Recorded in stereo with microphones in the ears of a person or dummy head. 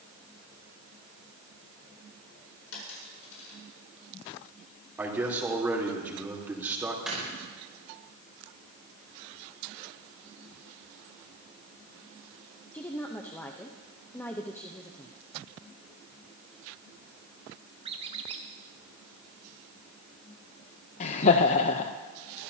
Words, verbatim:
I guess already that you have been stuck. She did not much like it, neither did she hesitate.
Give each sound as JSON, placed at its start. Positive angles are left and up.
{"t": 2.7, "sound": "a dropped coin", "side_deg": 80, "distance_m": 7.0}
{"t": 5.0, "sound": "a man speaking", "side_deg": -10, "distance_m": 3.5}
{"t": 7.1, "sound": "snoring", "side_deg": -5, "distance_m": 6.5}
{"t": 12.7, "sound": "a woman speaking", "side_deg": 10, "distance_m": 0.8}
{"t": 17.9, "sound": "a squeak", "side_deg": -35, "distance_m": 0.9}
{"t": 21.0, "sound": "laughter", "side_deg": 40, "distance_m": 0.7}